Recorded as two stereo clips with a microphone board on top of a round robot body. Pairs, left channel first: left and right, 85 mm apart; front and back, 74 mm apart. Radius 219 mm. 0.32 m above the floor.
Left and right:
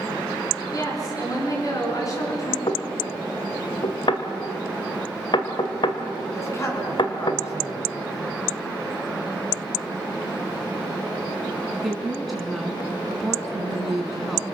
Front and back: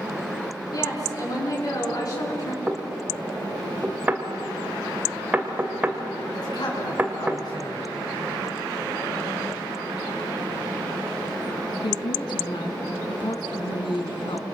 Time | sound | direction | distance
0.7 | a woman speaking | 40° left | 7.5 m
2.7 | knocking | 115° left | 2 m
6.3 | a man speaking | 30° left | 6.5 m
11.8 | a woman speaking | straight ahead | 5 m